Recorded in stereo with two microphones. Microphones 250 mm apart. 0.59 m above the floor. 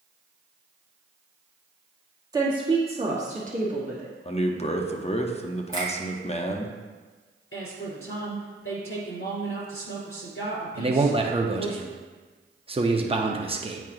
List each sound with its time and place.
2.3 s a woman speaking: 15° right (ahead or behind), 1.2 m; by 4.1 s 35° right (ahead or behind), 1.7 m
4.2 s a man speaking: 25° left (ahead or behind), 0.6 m
5.7 s a finger snap: 15° right (ahead or behind), 2.5 m
7.5 s a woman speaking: 55° left (ahead or behind), 2.5 m
10.8 s a man speaking: 25° right (ahead or behind), 0.6 m